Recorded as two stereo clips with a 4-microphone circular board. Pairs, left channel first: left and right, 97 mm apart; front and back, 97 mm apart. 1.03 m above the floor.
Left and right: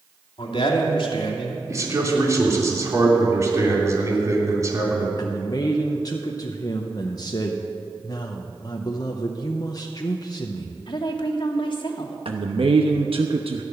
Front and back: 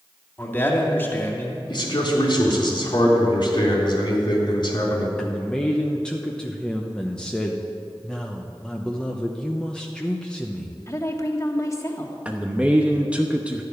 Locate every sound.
0.4 s a man speaking: 70° left, 2.5 m
1.7 s a man speaking: 35° right, 3.5 m
5.2 s a man speaking: 75° left, 0.9 m
10.9 s a woman speaking: 55° left, 1.8 m
12.2 s a man speaking: 105° right, 0.9 m